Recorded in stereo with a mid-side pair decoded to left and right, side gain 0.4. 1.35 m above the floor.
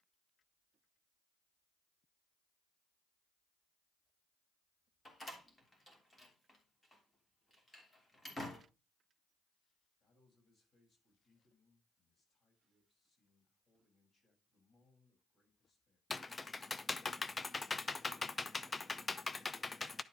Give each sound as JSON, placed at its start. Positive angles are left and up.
{"t": 5.0, "sound": "a door slam", "azimuth_deg": 15, "distance_m": 3.0}
{"t": 10.0, "sound": "a man speaking", "azimuth_deg": 35, "distance_m": 7.5}
{"t": 16.1, "sound": "typing on a keyboard", "azimuth_deg": 25, "distance_m": 0.6}